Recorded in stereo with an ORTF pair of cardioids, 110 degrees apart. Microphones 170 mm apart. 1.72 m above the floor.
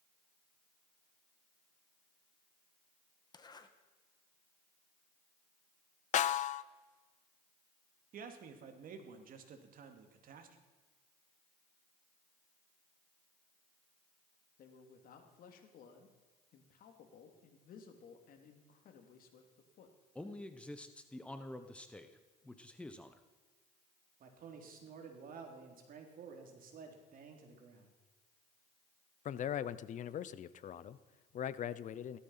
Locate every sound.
3.3 s a zipper: 25° left, 1.5 m
6.1 s a snare drum: 50° left, 0.6 m
8.1 s a man speaking: 60° right, 2.5 m
14.6 s a man speaking: 60° left, 3 m
20.1 s a man speaking: 5° left, 1.1 m
24.2 s a man speaking: 55° right, 3.5 m
29.2 s a man speaking: 50° left, 0.8 m